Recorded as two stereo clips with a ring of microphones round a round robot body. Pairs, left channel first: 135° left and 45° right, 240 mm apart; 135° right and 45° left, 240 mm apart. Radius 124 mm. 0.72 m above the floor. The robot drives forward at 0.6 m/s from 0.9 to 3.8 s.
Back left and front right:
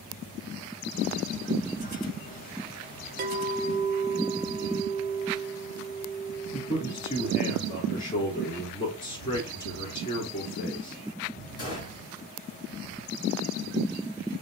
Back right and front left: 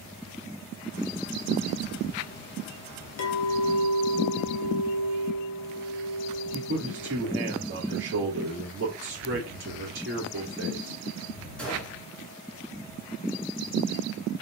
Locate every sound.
3.2 s a clink: 100° right, 1.0 m; by 7.5 s 120° right, 1.1 m
6.5 s a man speaking: 80° left, 2.5 m
11.6 s a gunshot: 140° left, 2 m